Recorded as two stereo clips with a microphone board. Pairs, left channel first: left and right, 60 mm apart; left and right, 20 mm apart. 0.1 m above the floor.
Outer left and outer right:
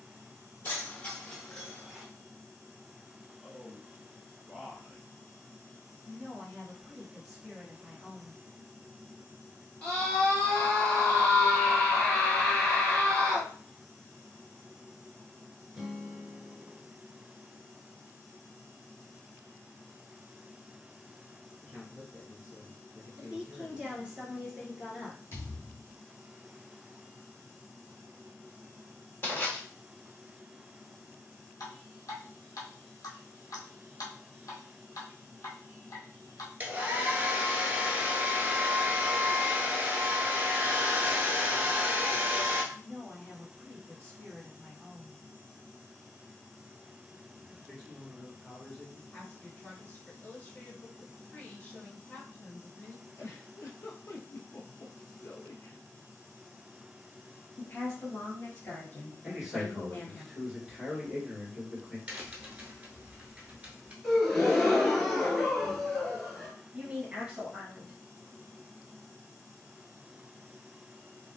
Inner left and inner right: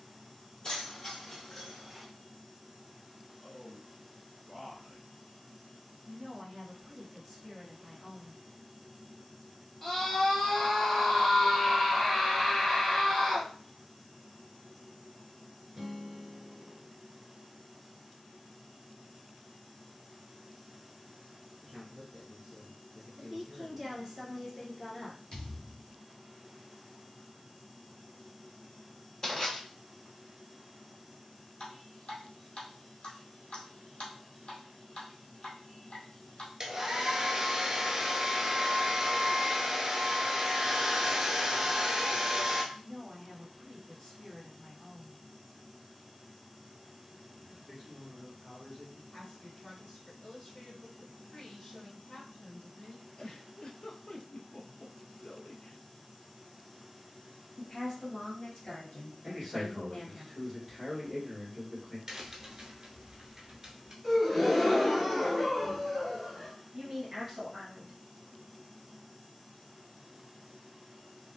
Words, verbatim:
Oh, God. You know I have a pretty good spirit of my own. Ah! The beat came down as suddenly as they had gone up. Spirit of my own. Fix me one of those powders, Iggy. Ask your Travis for illustrated booklet three showing halftones of new. No, silly. He passed the long next Gardigan. Any psychologist who is entirely ignorant of the claim. You mean Axel Island.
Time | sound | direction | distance
0.6 | keys jangling | 35° left (ahead or behind) | 1.6 m
3.4 | a man speaking | 10° right (ahead or behind) | 2.0 m
6.0 | a woman speaking | 5° left (ahead or behind) | 1.5 m
9.8 | a scream | 15° left (ahead or behind) | 1.5 m
15.7 | a guitar | 5° right (ahead or behind) | 1.0 m
21.6 | a man speaking | centre (ahead or behind) | 1.4 m
23.2 | a woman speaking | 15° right (ahead or behind) | 1.5 m
25.3 | a thud | 50° left (ahead or behind) | 1.6 m
29.2 | crushing | 35° left (ahead or behind) | 1.7 m
31.6 | dripping | 70° left (ahead or behind) | 1.1 m
36.6 | a hair dryer | 30° right (ahead or behind) | 0.6 m
42.7 | a woman speaking | 30° left (ahead or behind) | 1.7 m
47.4 | a man speaking | 10° left (ahead or behind) | 1.4 m
49.1 | a woman speaking | 35° left (ahead or behind) | 2.0 m
53.2 | a giggle | 55° left (ahead or behind) | 0.6 m
57.6 | a woman speaking | 45° left (ahead or behind) | 1.6 m
59.2 | a man speaking | 5° right (ahead or behind) | 1.6 m
62.1 | a crack | 25° right (ahead or behind) | 0.7 m
64.0 | a gasp | 5° left (ahead or behind) | 0.9 m
66.7 | a woman speaking | 20° right (ahead or behind) | 1.4 m